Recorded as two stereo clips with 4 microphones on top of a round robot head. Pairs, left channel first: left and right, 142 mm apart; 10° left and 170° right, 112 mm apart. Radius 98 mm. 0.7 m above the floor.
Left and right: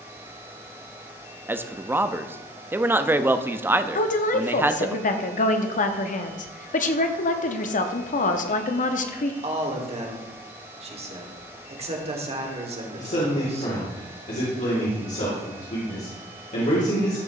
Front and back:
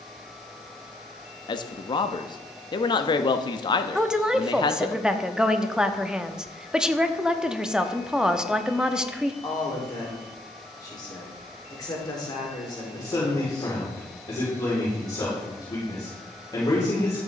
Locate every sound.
1.5 s a man speaking: 20° right, 0.7 m
4.0 s a woman speaking: 105° left, 1.1 m
9.4 s a man speaking: 50° right, 2.5 m
13.0 s a man speaking: 60° left, 3 m